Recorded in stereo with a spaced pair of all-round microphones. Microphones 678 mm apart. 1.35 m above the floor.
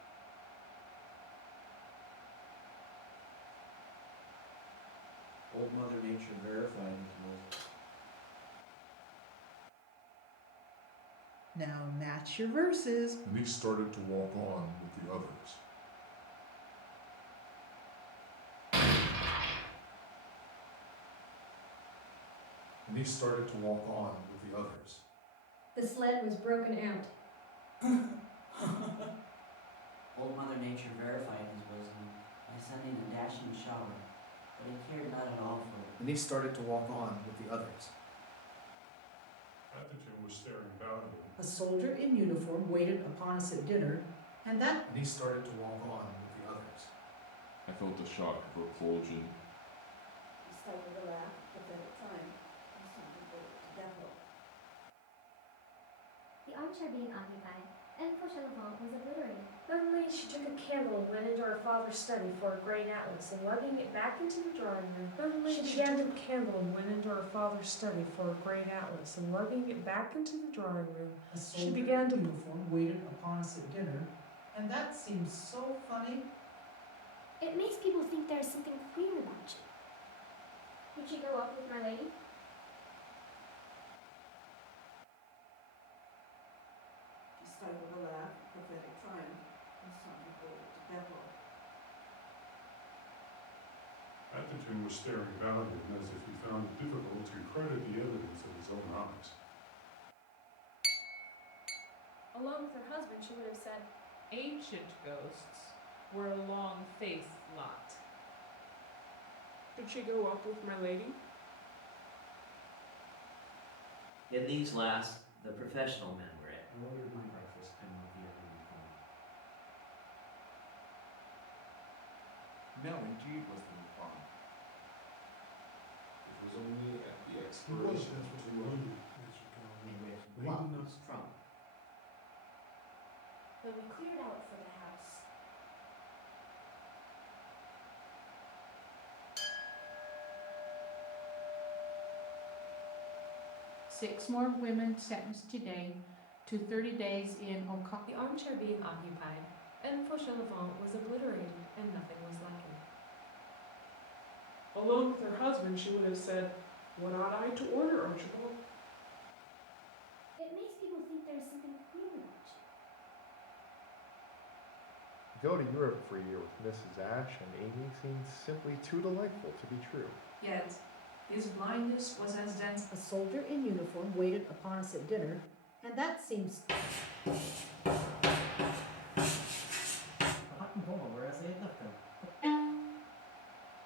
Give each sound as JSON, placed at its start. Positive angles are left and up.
{"t": 5.5, "sound": "a man speaking", "side_deg": -15, "distance_m": 4.5}
{"t": 7.5, "sound": "typing on a keyboard", "side_deg": -25, "distance_m": 4.5}
{"t": 11.6, "sound": "a woman speaking", "side_deg": -15, "distance_m": 0.8}
{"t": 13.2, "sound": "a man speaking", "side_deg": -70, "distance_m": 0.9}
{"t": 18.7, "sound": "an explosion", "side_deg": -60, "distance_m": 1.6}
{"t": 22.9, "sound": "a man speaking", "side_deg": -55, "distance_m": 4.0}
{"t": 25.8, "sound": "a woman speaking", "side_deg": -85, "distance_m": 2.0}
{"t": 27.8, "sound": "laughter", "side_deg": 80, "distance_m": 2.5}
{"t": 30.1, "sound": "a man speaking", "side_deg": 35, "distance_m": 3.0}
{"t": 36.0, "sound": "a man speaking", "side_deg": 0, "distance_m": 2.0}
{"t": 39.7, "sound": "a man speaking", "side_deg": -85, "distance_m": 3.0}
{"t": 41.4, "sound": "a woman speaking", "side_deg": -80, "distance_m": 1.6}
{"t": 44.9, "sound": "a man speaking", "side_deg": -75, "distance_m": 3.0}
{"t": 47.7, "sound": "a man speaking", "side_deg": 35, "distance_m": 0.6}
{"t": 50.5, "sound": "a woman speaking", "side_deg": -15, "distance_m": 4.0}
{"t": 56.5, "sound": "a woman speaking", "side_deg": -30, "distance_m": 4.5}
{"t": 59.7, "sound": "a woman speaking", "side_deg": -20, "distance_m": 4.0}
{"t": 65.2, "sound": "a woman speaking", "side_deg": -50, "distance_m": 1.1}
{"t": 71.3, "sound": "a woman speaking", "side_deg": -70, "distance_m": 3.5}
{"t": 77.4, "sound": "a woman speaking", "side_deg": 80, "distance_m": 1.4}
{"t": 81.0, "sound": "a woman speaking", "side_deg": -20, "distance_m": 3.0}
{"t": 87.4, "sound": "a woman speaking", "side_deg": 30, "distance_m": 4.0}
{"t": 94.3, "sound": "a man speaking", "side_deg": 50, "distance_m": 3.0}
{"t": 100.8, "sound": "a clink", "side_deg": 0, "distance_m": 0.8}
{"t": 102.3, "sound": "a woman speaking", "side_deg": 60, "distance_m": 1.5}
{"t": 104.3, "sound": "a woman speaking", "side_deg": 45, "distance_m": 1.0}
{"t": 109.8, "sound": "a woman speaking", "side_deg": -15, "distance_m": 0.7}
{"t": 114.3, "sound": "a man speaking", "side_deg": -30, "distance_m": 2.0}
{"t": 116.7, "sound": "a man speaking", "side_deg": 45, "distance_m": 4.0}
{"t": 122.8, "sound": "a woman speaking", "side_deg": -65, "distance_m": 1.3}
{"t": 126.2, "sound": "a man speaking", "side_deg": -75, "distance_m": 3.0}
{"t": 127.7, "sound": "a man speaking", "side_deg": 80, "distance_m": 1.2}
{"t": 129.8, "sound": "a man speaking", "side_deg": 15, "distance_m": 2.5}
{"t": 133.6, "sound": "a woman speaking", "side_deg": -65, "distance_m": 1.9}
{"t": 139.4, "sound": "a clink", "side_deg": 45, "distance_m": 1.8}
{"t": 143.9, "sound": "a woman speaking", "side_deg": 0, "distance_m": 1.7}
{"t": 148.1, "sound": "a woman speaking", "side_deg": -60, "distance_m": 1.6}
{"t": 154.8, "sound": "a woman speaking", "side_deg": 60, "distance_m": 1.2}
{"t": 160.4, "sound": "a woman speaking", "side_deg": -60, "distance_m": 1.5}
{"t": 165.3, "sound": "a man speaking", "side_deg": 70, "distance_m": 0.7}
{"t": 170.4, "sound": "a woman speaking", "side_deg": 30, "distance_m": 3.0}
{"t": 172.9, "sound": "a woman speaking", "side_deg": 0, "distance_m": 0.7}
{"t": 176.7, "sound": "writing", "side_deg": 10, "distance_m": 2.0}
{"t": 180.5, "sound": "a man speaking", "side_deg": 5, "distance_m": 4.5}
{"t": 182.4, "sound": "a violin", "side_deg": 5, "distance_m": 0.6}